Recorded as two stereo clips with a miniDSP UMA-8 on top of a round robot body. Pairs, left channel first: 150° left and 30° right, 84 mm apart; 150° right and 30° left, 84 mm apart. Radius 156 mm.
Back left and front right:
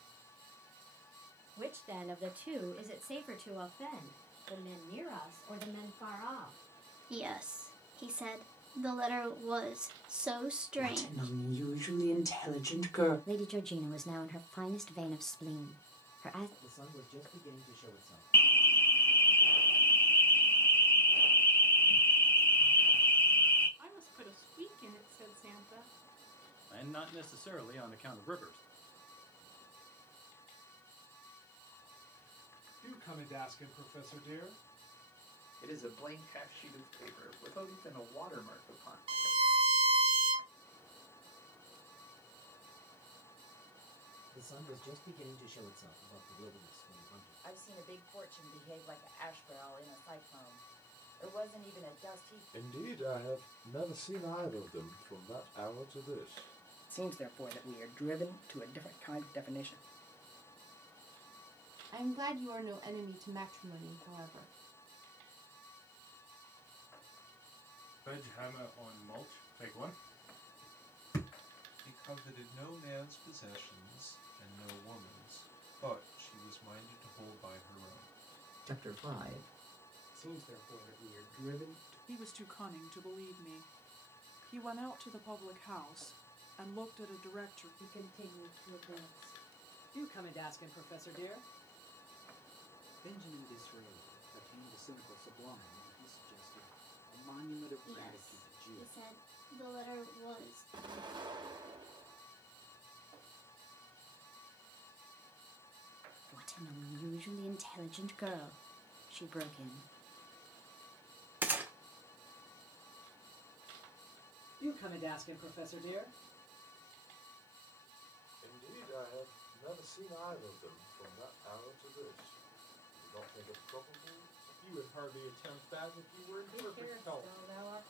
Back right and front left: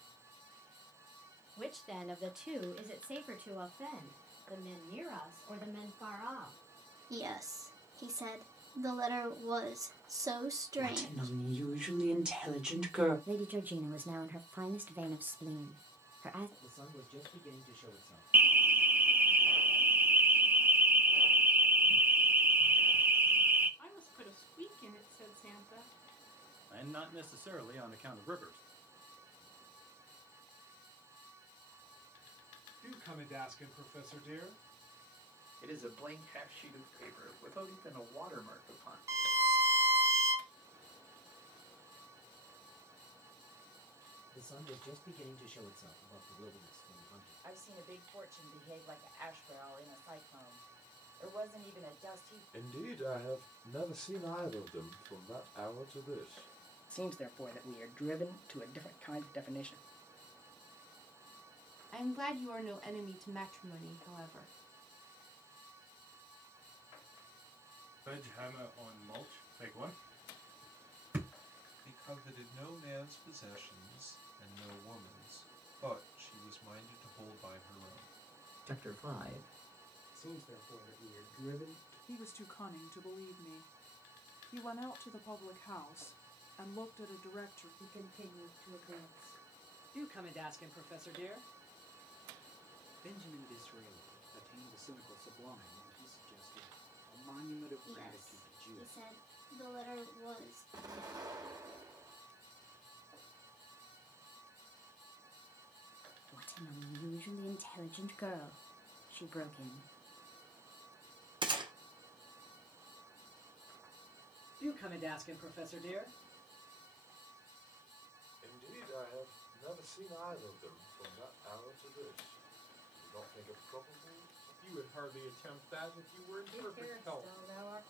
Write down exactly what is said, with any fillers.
Which then of the two is it safer to offend, the men near us or the men far off? Yes, he said. The letter was so strange. What an unusually intelligent girl. Lady Georgina was now in her finest vein of spleen. Her eyes... The sun was just beginning to show itself. I must put a squeak in it, said Santa. And not necessarily on account of Rivers. Do come and ask him, Professor dear. It is a blank half sheet of paper without even a watermark upon it. The sun was just beginning to show itself above the wilderness when we hunted. I've seen a big fortune behave like an ash barrel in a cyclone. There wasn't even a dust heap. Indeed, I have never seen either of them from that hour to this. It seems, therefore, that we are driven to a different kind of definition. I am glad you are no enemy to matrimony, however. Wedge hammer on mulch, take one. He coveted no man's possessions and no woman's, but she was minded to hold by her own. Chapter five. Seems therefore that we are driven. He was too cunning to believe me. He went out to the public house and looked at a directory. He continued to advance. Do come and ask him, Professor dear. Benjamin Disraeli attained the cynical sublime when he suggested a monument of gratitude to Judah. He said the letter was... What an unusually intelligent girl, she broke in. You come and ask him, Professor dear. Indeed, I have never seen either of them from that hour to this. You don't think it probable? You would hardly attempt that if you were in perfect health. Thou art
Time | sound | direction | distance
1.6 | a woman speaking | 60° right | 1.6 m
7.1 | a woman speaking | 45° left | 1.3 m
10.8 | a woman speaking | 110° left | 2 m
13.3 | a woman speaking | 70° left | 1.1 m
16.6 | a man speaking | 130° left | 2.5 m
18.3 | an alarm | 95° left | 1.2 m
23.8 | a woman speaking | 85° right | 1.7 m
26.7 | a man speaking | 85° left | 1.3 m
32.8 | a man speaking | 110° left | 3.5 m
35.6 | a man speaking | 100° left | 2 m
39.1 | a violin | 25° right | 0.6 m
44.3 | a man speaking | 135° left | 2.5 m
47.4 | a woman speaking | 85° left | 2.5 m
52.5 | a man speaking | 125° left | 3 m
56.9 | a man speaking | 160° left | 1.1 m
61.9 | a woman speaking | 60° right | 1.3 m
68.1 | hammering | 100° left | 4 m
71.8 | a man speaking | 95° left | 4 m
78.7 | a man speaking | 25° right | 2.0 m
80.2 | a man speaking | 110° right | 1.5 m
82.1 | a woman speaking | 125° right | 1.0 m
87.8 | a woman speaking | 100° left | 1.6 m
89.9 | a man speaking | 110° left | 1.2 m
93.0 | a man speaking | 125° left | 3.5 m
97.8 | a woman speaking | 125° left | 3 m
100.7 | an explosion | 5° right | 1.1 m
106.3 | a woman speaking | 110° right | 1.0 m
111.4 | a gunshot | 35° left | 1.0 m
114.6 | a man speaking | 120° left | 3.5 m
118.4 | a man speaking | 120° left | 2.5 m
124.6 | a woman speaking | 120° left | 3 m
126.5 | a woman speaking | 15° right | 1.5 m